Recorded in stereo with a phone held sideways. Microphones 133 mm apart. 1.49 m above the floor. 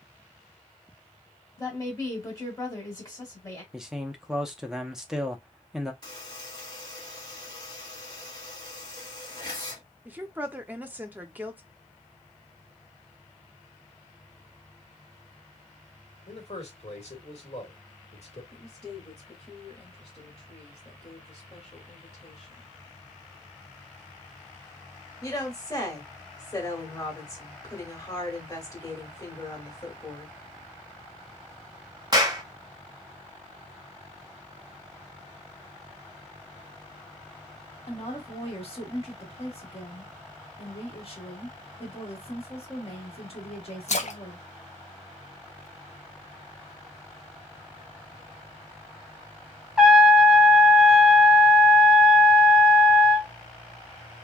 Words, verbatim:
That may be, but your brother is excessively... He seemed close to them still, in the... Is your brother innocent or guilty? In the first place, it was love. It's it was David's peculiar interest in the trees that gave the special invitation. You don't say, said Owen Robinson, putting a hard, investigating finger on the footboard. A knot of warriors soon entered the place again, and reissuing, they bore the senseless remains into the adjacent wood.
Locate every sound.
1.6 s a woman speaking: 30° left (ahead or behind), 1.3 m
3.7 s a man speaking: 5° right (ahead or behind), 0.6 m
6.0 s a buzzer: 30° left (ahead or behind), 1.5 m
10.1 s a woman speaking: 15° right (ahead or behind), 0.7 m
16.3 s a man speaking: 55° left (ahead or behind), 1.5 m
18.5 s a woman speaking: 30° left (ahead or behind), 1.2 m
25.2 s a woman speaking: 25° left (ahead or behind), 1.4 m
32.1 s a clap: 30° right (ahead or behind), 0.7 m
37.9 s a woman speaking: 45° left (ahead or behind), 1.4 m
43.9 s a splash: 60° left (ahead or behind), 0.6 m
49.8 s a trumpet: 5° right (ahead or behind), 0.8 m